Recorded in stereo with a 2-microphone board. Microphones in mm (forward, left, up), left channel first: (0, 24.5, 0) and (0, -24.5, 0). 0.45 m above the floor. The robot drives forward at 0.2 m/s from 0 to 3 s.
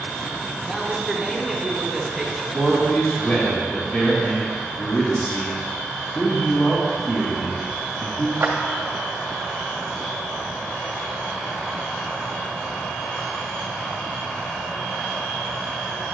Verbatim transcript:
Now, what's your name if you win this case? Orpheus read the fair hanged Eurydice, whom he loved dearly, and whose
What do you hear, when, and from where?
0.7 s a man speaking: 5° right (ahead or behind), 0.9 m
2.5 s a man speaking: 35° left (ahead or behind), 2 m; by 8.3 s 30° left (ahead or behind), 2.5 m
8.4 s a clap: 55° right (ahead or behind), 1.4 m